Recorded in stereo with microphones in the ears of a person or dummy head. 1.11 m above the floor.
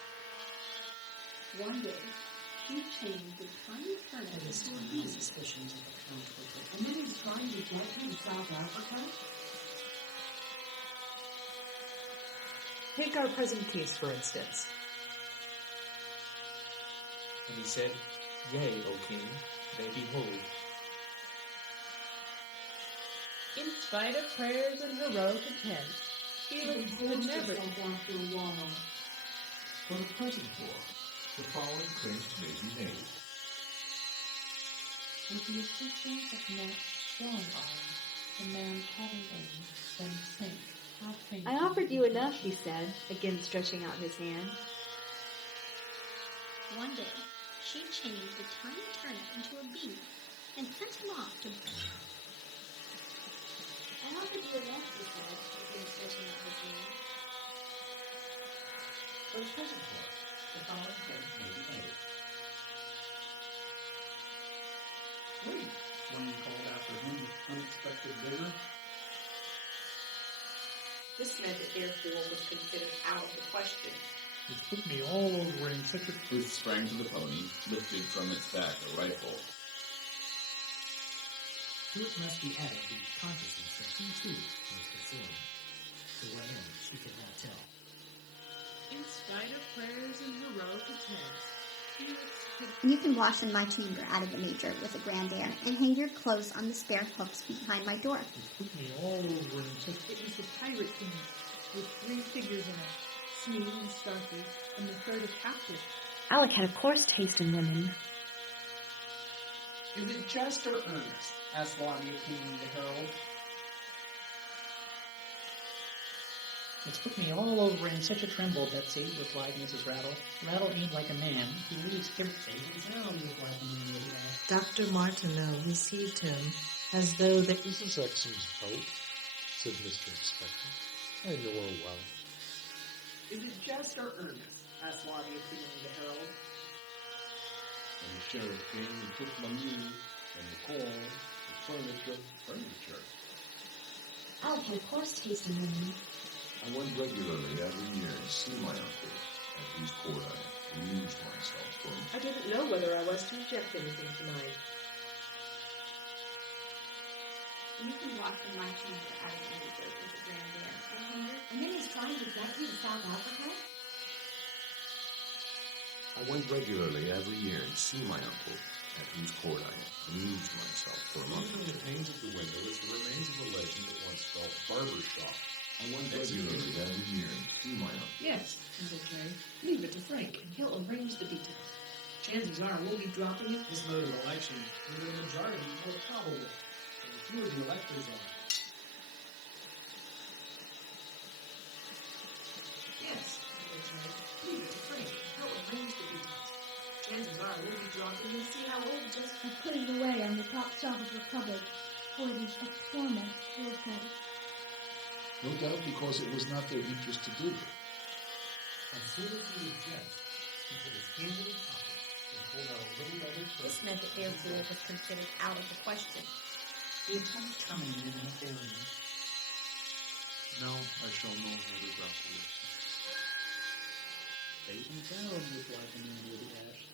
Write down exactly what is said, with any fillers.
One day, he changed the tiny planet to his suspicions of the counterfeit, and then he's trying to get to South Africa. Take our present case, for instance. And he said, Yea, O king, they behold. In spite of prayers and heroic intent, Felix could never want to wall. For the present war, the following claims may be made. With the assistance of Matt's strong arm, the man having been sent. I offered you enough, he said, again stretching out his hand. One day, she changed the tiny turnip into a bee and sent him off to... I offered you enough, he said, again stretching out his hand. For the present war, the following claims may be made. Wait, someone called after him with unexpected vigor. This meant that therefore was considered out of the question. It took me all over in such a... Ruth sprang to the pony, lifted from its back a rifle. To it must be added the consciousness that he too was pursuing. To what end she could not tell. In spite of prayers and heroic attempts, you can blossom my timber, added the major with a grand air, and hang your clothes on the spare hooks behind my door. It took me all over and took it was a pirate king with three figures in it, Smee and Starkey, and the third a captive. Alec had a coarse taste in women. Is it jest or earnest? Asked Volania King the herald. It's put me all over in such a tremble, Betsy, replied Missus Rattle. Rattle ain't like a man. He leaves everything. Rattle ain't like a man. Doctor Martineau received him as though that... Missus Exon's boat, said Mister Inspector. I know her well. Is it jest or earnest? Asked Volania King the herald. And the sheriff came and took my mule and the corn, the furniture, furniture. Alec had a coarse taste in women. I went regularly every year to see my uncle, at whose court I amused myself from. I didn't know whether I was to inject anything tonight. You can walk in my chamber out of the major with a grand air. And then he's trying to get you to South Africa? I went regularly every year to see my uncle, at whose court I amused myself for a month. Between the panes of the window is the remains of a legend that once spelled barber shop. I went regularly every year to see my uncle. Yes, said Jerry. Leave it to Frank, and he'll arrange the details. Chances are we'll be dropping it. This mode of election, where the majority is more probable, and the fewer the electors are. Yes, said Jerry. Leave it to Frank, and he'll arrange the details. Chances are we'll be dropping it. See how old just I put it away on the top shelf of the cupboard, for it is a torment to look at it. No doubt because it was not their interest to do it. As soon as he was dressed, he put his hand in his pocket and pulled out a little leather purse. This meant that therefore was considered out of the question. The attempt coming in a failure. Now I shall know how to grapple with. Safe and sound, replied the man with the ash.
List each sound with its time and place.
1.5 s a woman speaking: 15° right (ahead or behind), 2 m
4.3 s a woman speaking: 70° right (ahead or behind), 1.8 m
6.7 s a woman speaking: 70° right (ahead or behind), 2.5 m
13.0 s a woman speaking: 15° left (ahead or behind), 0.7 m
17.5 s a man speaking: 60° left (ahead or behind), 1.1 m
23.6 s a woman speaking: 10° right (ahead or behind), 0.8 m
26.6 s a woman speaking: 10° left (ahead or behind), 3.5 m
29.9 s a man speaking: 10° right (ahead or behind), 5 m
35.3 s a woman speaking: centre (ahead or behind), 5 m
41.5 s a woman speaking: 5° left (ahead or behind), 0.8 m
46.7 s a woman speaking: centre (ahead or behind), 1.3 m
51.6 s a guitar: 5° right (ahead or behind), 1.7 m
54.0 s a woman speaking: 55° right (ahead or behind), 3 m
59.3 s a man speaking: 35° right (ahead or behind), 3 m
65.4 s a man speaking: 65° right (ahead or behind), 2.5 m
71.2 s a woman speaking: 50° right (ahead or behind), 3 m
74.5 s a man speaking: 15° left (ahead or behind), 1.2 m
76.3 s a man speaking: 55° left (ahead or behind), 1.1 m
81.9 s a man speaking: 55° left (ahead or behind), 1.6 m
88.9 s a woman speaking: 55° left (ahead or behind), 1.2 m
92.8 s a woman speaking: 15° left (ahead or behind), 0.7 m
98.3 s a man speaking: 30° left (ahead or behind), 1.1 m
100.1 s a woman speaking: 40° right (ahead or behind), 0.7 m
106.3 s a woman speaking: 5° left (ahead or behind), 0.6 m
110.0 s a woman speaking: 5° right (ahead or behind), 5.5 m
116.8 s a man speaking: 20° right (ahead or behind), 1.3 m
122.4 s a man speaking: 65° left (ahead or behind), 1.5 m
124.5 s a woman speaking: 60° right (ahead or behind), 1.0 m
127.6 s a man speaking: 5° right (ahead or behind), 0.6 m
133.3 s a woman speaking: 15° right (ahead or behind), 2.5 m
138.0 s a man speaking: 5° left (ahead or behind), 1.6 m
144.4 s a woman speaking: 80° right, 2 m
146.6 s a man speaking: 25° left (ahead or behind), 2.5 m
152.1 s a woman speaking: 35° left (ahead or behind), 2.5 m
157.8 s a woman speaking: 5° left (ahead or behind), 4 m
161.5 s a woman speaking: 70° right (ahead or behind), 1.3 m
166.2 s a man speaking: 60° right (ahead or behind), 0.7 m
171.3 s a man speaking: 70° right (ahead or behind), 1.7 m
175.8 s a man speaking: 5° left (ahead or behind), 2.0 m
178.2 s a woman speaking: 50° right (ahead or behind), 2.5 m
183.7 s a man speaking: 80° right, 3 m
188.5 s cutlery clinking: 50° left (ahead or behind), 1.6 m
193.0 s a woman speaking: 80° right, 3.5 m
199.4 s a woman speaking: 20° right (ahead or behind), 1.2 m
205.4 s a man speaking: 25° left (ahead or behind), 1.5 m
208.9 s a man speaking: 15° right (ahead or behind), 3.5 m
213.6 s a woman speaking: 60° right (ahead or behind), 1.1 m
217.1 s a woman speaking: 15° left (ahead or behind), 3 m
220.5 s a man speaking: 75° right (ahead or behind), 0.9 m
223.0 s a flute: centre (ahead or behind), 4 m
224.6 s a man speaking: 45° right (ahead or behind), 1.0 m